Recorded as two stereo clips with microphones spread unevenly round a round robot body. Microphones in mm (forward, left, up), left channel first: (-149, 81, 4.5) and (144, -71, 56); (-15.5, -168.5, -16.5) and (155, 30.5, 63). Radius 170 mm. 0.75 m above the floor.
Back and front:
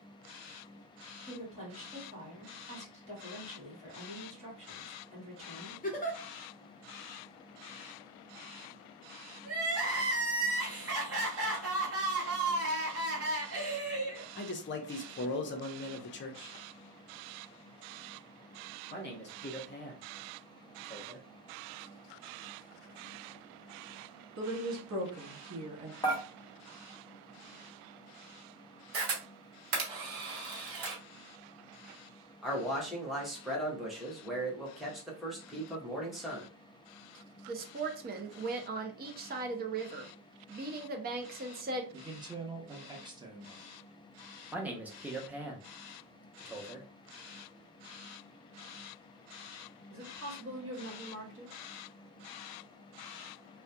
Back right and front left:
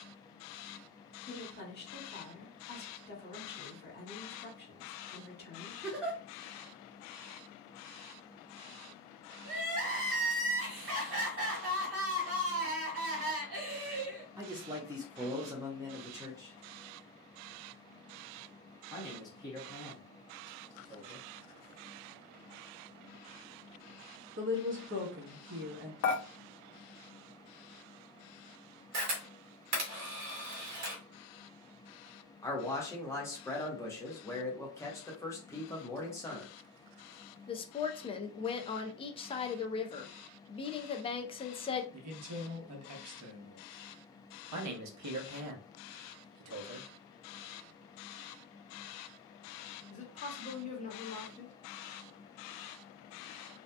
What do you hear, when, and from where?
1.3 s a woman speaking: 100° right, 1.8 m
5.8 s a giggle: 160° left, 0.7 m
9.4 s crying: 15° left, 1.3 m
14.4 s a man speaking: 140° left, 0.6 m
18.9 s a man speaking: straight behind, 1.1 m
24.4 s a woman speaking: 10° left, 0.9 m
26.0 s dishes clattering: 135° right, 0.5 m
28.9 s a camera shutter: 25° left, 1.0 m
32.4 s a man speaking: 135° right, 0.8 m
37.5 s a woman speaking: 90° right, 0.5 m
41.9 s a man speaking: 55° left, 0.8 m
44.5 s a man speaking: 65° left, 0.6 m
49.9 s a woman speaking: 80° right, 1.3 m